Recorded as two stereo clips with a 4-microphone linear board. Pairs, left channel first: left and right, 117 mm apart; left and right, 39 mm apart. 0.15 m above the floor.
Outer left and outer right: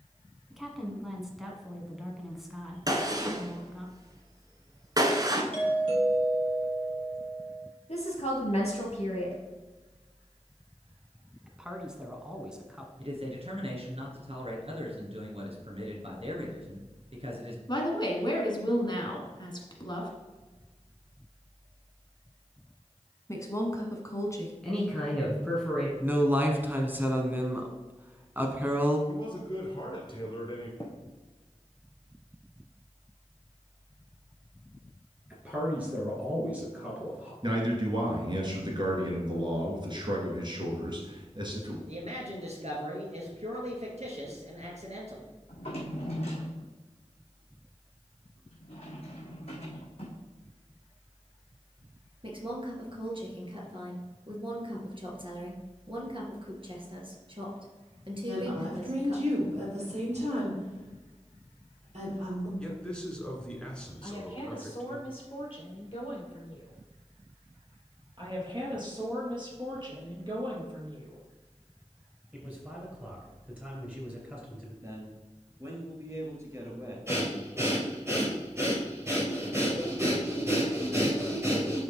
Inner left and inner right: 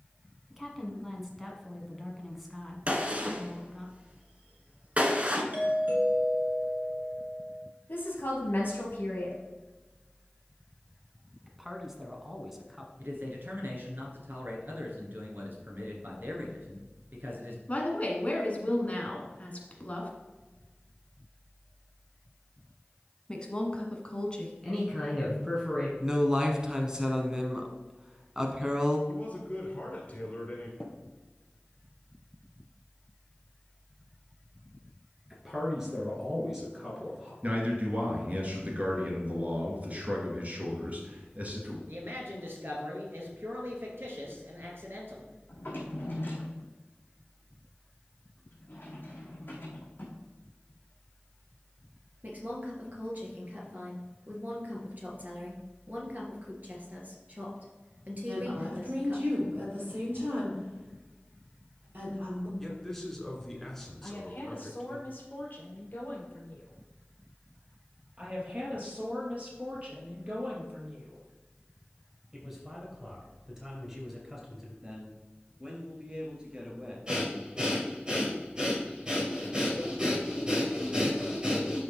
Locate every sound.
0.5 s a woman speaking: centre (ahead or behind), 1.2 m
2.9 s a gunshot: 30° right (ahead or behind), 1.0 m
5.5 s a doorbell: 45° right (ahead or behind), 2 m
7.9 s a woman speaking: 55° left (ahead or behind), 3 m
11.5 s a man speaking: 5° right (ahead or behind), 1.1 m
13.0 s a man speaking: 55° right (ahead or behind), 1.9 m
17.7 s a woman speaking: 35° left (ahead or behind), 1.5 m
23.3 s a woman speaking: 25° left (ahead or behind), 1.2 m
24.6 s a man speaking: 5° left (ahead or behind), 1.4 m
26.0 s a man speaking: 15° right (ahead or behind), 1.1 m
29.1 s a man speaking: 35° left (ahead or behind), 1.5 m
30.8 s tapping: 20° left (ahead or behind), 1.7 m
35.3 s a man speaking: 10° right (ahead or behind), 2 m
37.4 s a man speaking: 40° right (ahead or behind), 2 m
41.9 s a man speaking: 60° right (ahead or behind), 2.5 m
45.5 s a drawer: 55° left (ahead or behind), 2.5 m
52.2 s a woman speaking: 45° right (ahead or behind), 2 m
58.2 s a woman speaking: 60° right (ahead or behind), 3.5 m
62.6 s a man speaking: 5° left (ahead or behind), 1.8 m
64.0 s a woman speaking: 45° left (ahead or behind), 3 m
68.2 s a woman speaking: 40° right (ahead or behind), 3 m
72.3 s a man speaking: 15° right (ahead or behind), 3 m
74.8 s a man speaking: 20° right (ahead or behind), 2 m
77.1 s breathing: 20° right (ahead or behind), 2.5 m